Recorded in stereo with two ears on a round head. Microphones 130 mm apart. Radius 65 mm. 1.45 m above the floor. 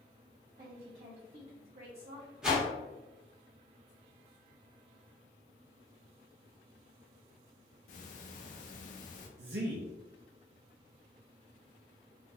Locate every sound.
0.6 s a woman speaking: 40° right (ahead or behind), 0.7 m
2.4 s a whoosh: 5° right (ahead or behind), 1.0 m
7.9 s ticking: 55° left (ahead or behind), 0.5 m
9.4 s a man speaking: 75° right (ahead or behind), 0.5 m